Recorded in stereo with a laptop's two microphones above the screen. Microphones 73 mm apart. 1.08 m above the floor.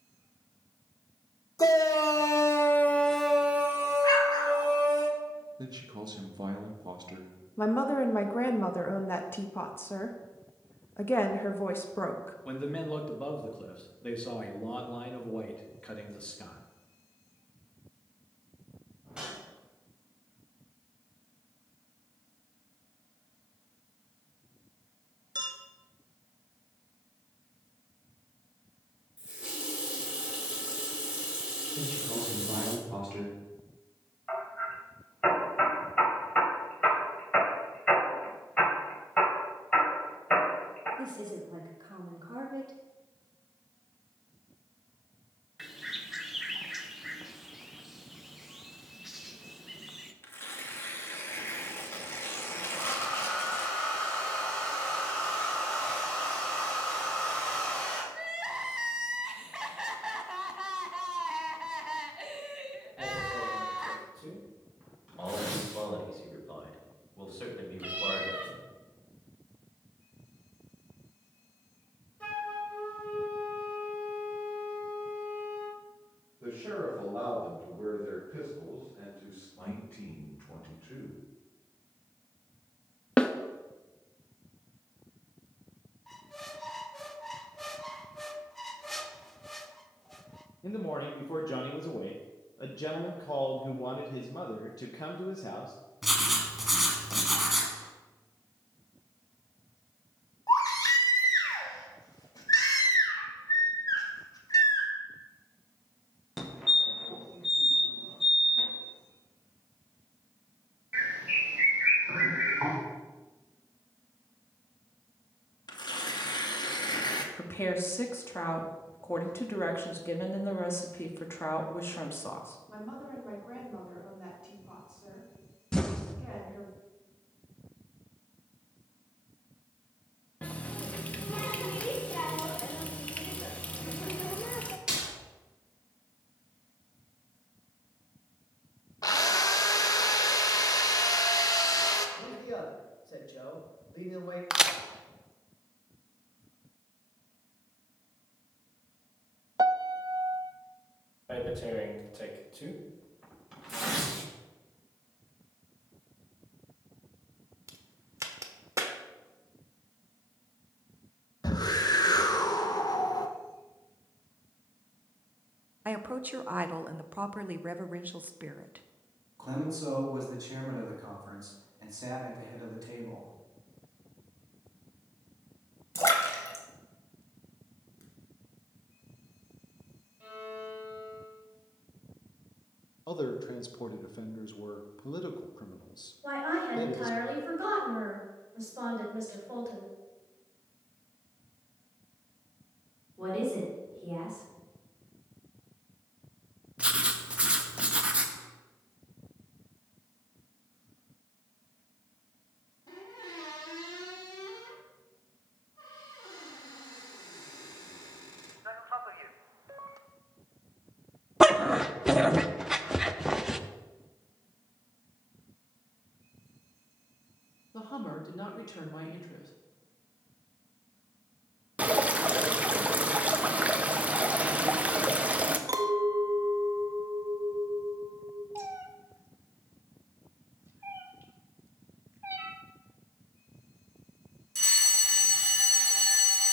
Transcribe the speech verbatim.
Then she calls him vile impostor. My mother and my grandmother owned that teapot, sir. Again, her voice broke. When the men looked above the cliffs, they saw a long line of white cutting the sky. Then she calls him vile impostor. This isn't like a common carpet. All of these qualities, he replied, will certainly be required of you. The sheriff allowed them to wear their pistols and to nineteen twenty-two. In the morning, before Johnny was awake, a gentleman called who wanted his mother to come to his house. Prepare six trout according to directions given in the recipe for trout with shrimp sauce. My mother and my grandmother own that teapot, sir. Again, her... Where's the other? Said Joe, leading the way. Preparing to take two. I approach your idol in the properly reverential spirit. Clemenceau was the chairman of the conference and sat at the head of the table. Other transported offenders were political criminals. Why, I had entirely forgotten her, responded Mister Fulton. What is it? He asked. The Hummer did not return my interest.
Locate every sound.
1.6 s a shout: 55° left (ahead or behind), 1.7 m; by 5.0 s 55° right (ahead or behind), 1.8 m
4.0 s an explosion: 65° left (ahead or behind), 1.5 m
5.6 s a man speaking: 70° right (ahead or behind), 1.3 m
7.6 s a woman speaking: 35° left (ahead or behind), 1.2 m
12.4 s a man speaking: 15° left (ahead or behind), 1.2 m
19.1 s a whoosh: 15° right (ahead or behind), 3 m
25.4 s a clink: 80° right, 1.2 m
29.2 s a running tap: 15° right (ahead or behind), 3 m
31.8 s a man speaking: 10° right (ahead or behind), 3 m
34.3 s hammering: 20° left (ahead or behind), 4.5 m
41.0 s a woman speaking: 75° right (ahead or behind), 1.7 m
45.6 s a bird: 5° right (ahead or behind), 0.7 m
50.2 s tearing paper: 35° left (ahead or behind), 1.3 m
52.7 s a hair dryer: 15° left (ahead or behind), 4 m
58.1 s crying: 10° right (ahead or behind), 1.1 m
63.0 s tearing paper: 5° right (ahead or behind), 5 m
65.2 s a man speaking: 15° left (ahead or behind), 5 m
67.8 s a cat meowing: 25° right (ahead or behind), 1.1 m
72.2 s a flute: 20° left (ahead or behind), 3 m
76.4 s a man speaking: 30° right (ahead or behind), 4 m
79.6 s a man speaking: 25° left (ahead or behind), 4 m
83.2 s a snare drum: 15° left (ahead or behind), 0.9 m
86.1 s a squeak: 5° left (ahead or behind), 0.8 m
90.6 s a man speaking: 55° left (ahead or behind), 1.0 m
96.0 s writing: 5° right (ahead or behind), 1.5 m
100.5 s a baby crying: 60° left (ahead or behind), 2 m
106.4 s a fire alarm: centre (ahead or behind), 1.8 m
110.9 s a bird: 25° right (ahead or behind), 2 m
115.7 s tearing paper: 75° left (ahead or behind), 1.1 m
117.3 s a woman speaking: 35° left (ahead or behind), 1.5 m
122.7 s a woman speaking: 15° right (ahead or behind), 3.5 m
125.7 s an explosion: 10° left (ahead or behind), 1.1 m
130.4 s a running tap: 20° left (ahead or behind), 0.7 m
134.9 s a splash: 15° right (ahead or behind), 2.5 m
139.0 s a drill: 55° left (ahead or behind), 0.7 m
142.2 s a man speaking: 70° left (ahead or behind), 2.5 m
144.5 s a crack: 10° right (ahead or behind), 0.5 m
149.6 s a piano: 60° right (ahead or behind), 0.5 m
151.3 s tearing paper: centre (ahead or behind), 5 m
157.7 s a crack: 45° right (ahead or behind), 1.1 m
161.4 s a whoosh: 65° left (ahead or behind), 0.8 m
165.8 s a woman speaking: 25° right (ahead or behind), 0.6 m
169.4 s a man speaking: 60° right (ahead or behind), 2.5 m
175.9 s a splash: 40° left (ahead or behind), 2.5 m
180.2 s a violin: 20° right (ahead or behind), 3.5 m
183.1 s a man speaking: 75° left (ahead or behind), 1.0 m
186.2 s a woman speaking: 45° right (ahead or behind), 3.5 m
193.2 s a woman speaking: 15° right (ahead or behind), 2.5 m
196.8 s writing: 15° right (ahead or behind), 1.2 m
202.9 s a squeak: 70° left (ahead or behind), 1.8 m
208.7 s a man speaking: 55° right (ahead or behind), 0.7 m
211.4 s a dog barking: 5° right (ahead or behind), 0.5 m
217.7 s a woman speaking: 60° left (ahead or behind), 1.8 m
221.8 s dripping: 20° right (ahead or behind), 0.6 m
225.7 s a clink: 50° right (ahead or behind), 0.6 m
228.6 s a cat meowing: 35° right (ahead or behind), 0.8 m
234.6 s a fire alarm: 5° left (ahead or behind), 4 m